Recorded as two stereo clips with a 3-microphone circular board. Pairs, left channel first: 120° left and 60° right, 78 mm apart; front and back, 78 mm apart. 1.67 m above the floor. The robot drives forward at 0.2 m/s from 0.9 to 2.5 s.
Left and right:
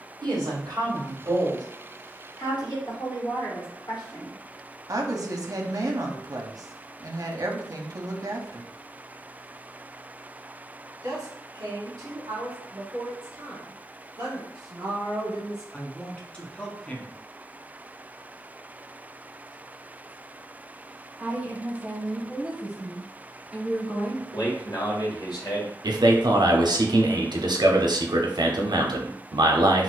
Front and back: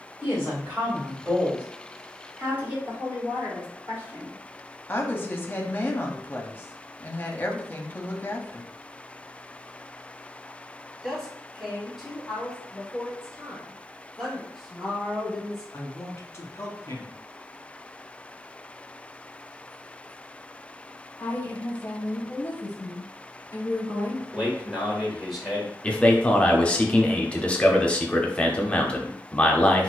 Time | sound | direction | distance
0.2 | a woman speaking | 95° right | 1.4 m
2.4 | a woman speaking | 120° left | 1.5 m
4.9 | a woman speaking | 60° right | 0.6 m
11.0 | a woman speaking | 90° right | 1.0 m
15.7 | a man speaking | 50° left | 0.8 m
21.2 | a woman speaking | straight ahead | 0.6 m
24.3 | a man speaking | 90° left | 1.5 m
25.8 | a man speaking | 75° right | 0.5 m